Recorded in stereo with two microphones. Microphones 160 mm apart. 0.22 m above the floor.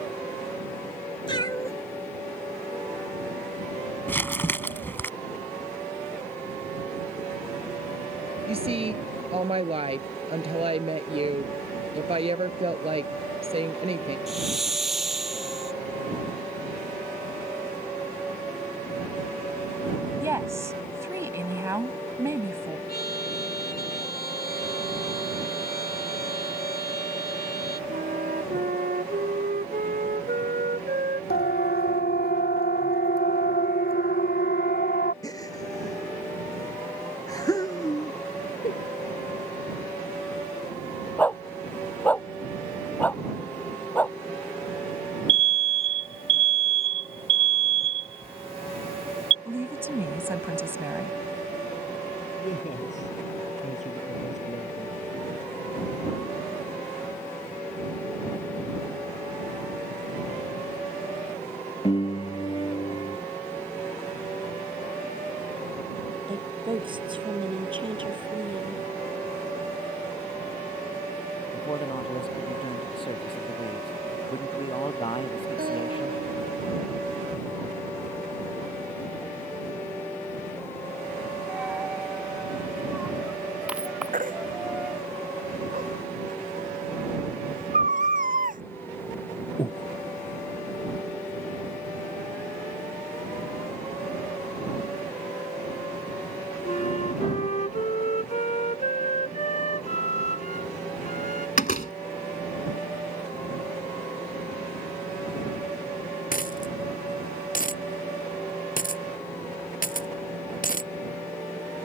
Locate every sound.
1.3 s a cat meowing: 30° left (ahead or behind); by 3.2 s 5° right (ahead or behind)
4.1 s crumpling: 15° left (ahead or behind)
8.5 s a woman speaking: 35° right (ahead or behind)
14.3 s a hiss: centre (ahead or behind)
20.2 s a woman speaking: 20° right (ahead or behind)
22.9 s a trumpet: 80° left
27.9 s a flute: 65° right (ahead or behind)
31.3 s a siren: 80° left; by 35.1 s 65° left (ahead or behind)
35.2 s a gasp: 25° left (ahead or behind)
38.6 s a giggle: 55° left (ahead or behind)
41.2 s a dog barking: 10° left (ahead or behind)
45.3 s an alarm: 35° right (ahead or behind)
49.5 s a woman speaking: 15° right (ahead or behind)
52.4 s a man speaking: 45° left (ahead or behind)
61.8 s a piano: 35° left (ahead or behind)
66.3 s a woman speaking: 30° right (ahead or behind)
71.5 s a man speaking: 35° left (ahead or behind)
75.6 s a guitar: 65° right (ahead or behind)
81.5 s a dropped coin: 5° right (ahead or behind)
84.1 s a baby crying: 60° right (ahead or behind)
89.6 s breathing: 30° left (ahead or behind)
96.7 s a flute: 45° left (ahead or behind)
101.6 s a door slam: 55° left (ahead or behind)
106.3 s a dropped coin: 60° left (ahead or behind)